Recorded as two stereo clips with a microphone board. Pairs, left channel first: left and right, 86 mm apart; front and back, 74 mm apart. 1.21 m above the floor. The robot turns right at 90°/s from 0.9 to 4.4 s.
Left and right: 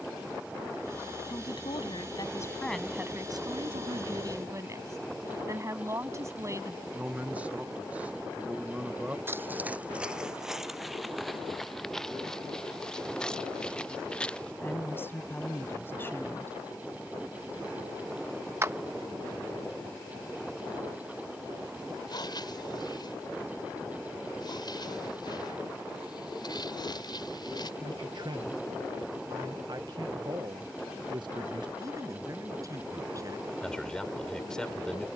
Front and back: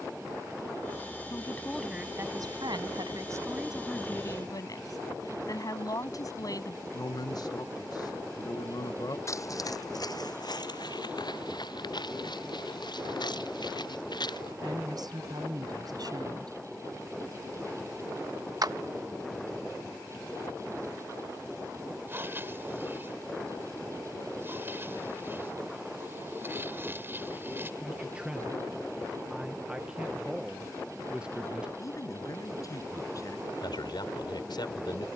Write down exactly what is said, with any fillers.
whom he told her that his friend had heard stories of her beauty and goodness, and had longed to slay the no man's selfless. You know none about it. Then Western Palamedes assumed. Mister Trent, I, I can't hold, whispered Mister Even the very deep, Jack. That's her gently, except for the new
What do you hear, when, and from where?
1.3 s a woman speaking: 45° left; by 6.8 s 35° right
6.9 s a man speaking: 20° right
9.3 s footsteps: 35° right; by 14.5 s 10° left
14.6 s a woman speaking: 155° left
18.6 s a clap: 150° right
22.1 s breathing: 120° left
27.8 s a man speaking: 105° right
31.8 s a man speaking: 40° right
33.6 s a man speaking: 5° left